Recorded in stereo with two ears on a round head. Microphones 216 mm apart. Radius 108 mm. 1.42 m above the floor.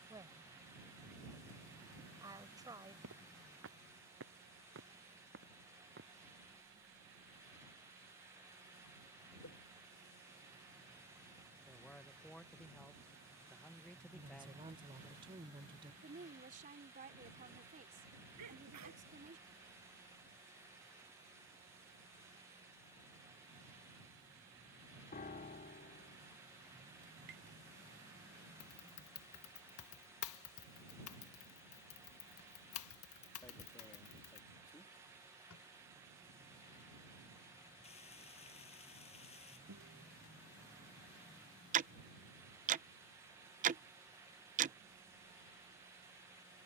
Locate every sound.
0.1 s a woman speaking: 15° right (ahead or behind)
3.0 s footsteps: 60° right (ahead or behind); by 6.1 s 45° right (ahead or behind)
9.4 s a whoosh: 60° left (ahead or behind)
11.7 s a man speaking: 5° left (ahead or behind)
14.1 s a woman speaking: 20° right (ahead or behind)
16.0 s a woman speaking: 35° right (ahead or behind)
18.4 s a sneeze: 85° right
25.1 s a piano: 35° left (ahead or behind)
27.3 s tapping: 50° right (ahead or behind)
28.6 s typing on a keyboard: 65° left (ahead or behind)
33.4 s tearing paper: 15° left (ahead or behind)
35.5 s tapping: 60° left (ahead or behind)
37.8 s frying: 25° left (ahead or behind)
39.7 s a guitar: 65° right (ahead or behind)
41.7 s ticking: 30° right (ahead or behind)